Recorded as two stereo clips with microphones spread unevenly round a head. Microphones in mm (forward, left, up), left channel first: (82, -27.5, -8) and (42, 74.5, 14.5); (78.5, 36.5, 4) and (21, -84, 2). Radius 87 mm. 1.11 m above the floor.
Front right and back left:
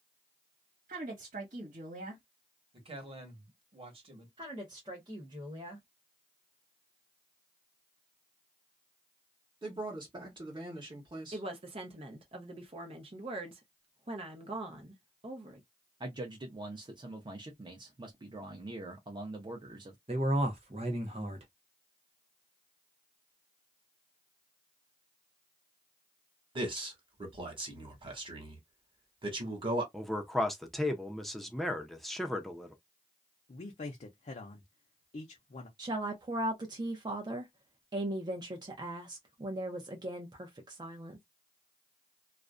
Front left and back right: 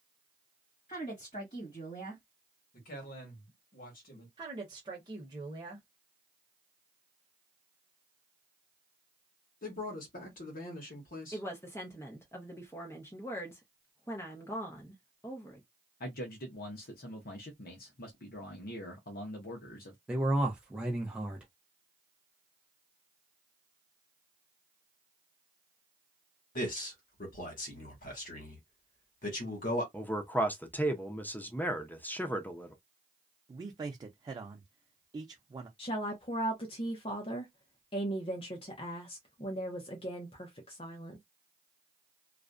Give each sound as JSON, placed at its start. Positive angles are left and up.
{"t": 0.9, "sound": "a woman speaking", "azimuth_deg": 115, "distance_m": 1.4}
{"t": 2.7, "sound": "a man speaking", "azimuth_deg": 75, "distance_m": 1.2}
{"t": 4.4, "sound": "a woman speaking", "azimuth_deg": 180, "distance_m": 0.8}
{"t": 9.6, "sound": "a woman speaking", "azimuth_deg": 55, "distance_m": 0.9}
{"t": 11.3, "sound": "a woman speaking", "azimuth_deg": 130, "distance_m": 0.6}
{"t": 16.0, "sound": "a man speaking", "azimuth_deg": 60, "distance_m": 0.6}
{"t": 20.1, "sound": "a man speaking", "azimuth_deg": 160, "distance_m": 0.5}
{"t": 26.6, "sound": "a man speaking", "azimuth_deg": 65, "distance_m": 1.3}
{"t": 29.9, "sound": "a man speaking", "azimuth_deg": 0, "distance_m": 0.6}
{"t": 33.5, "sound": "a man speaking", "azimuth_deg": -55, "distance_m": 0.6}
{"t": 35.8, "sound": "a woman speaking", "azimuth_deg": 65, "distance_m": 0.6}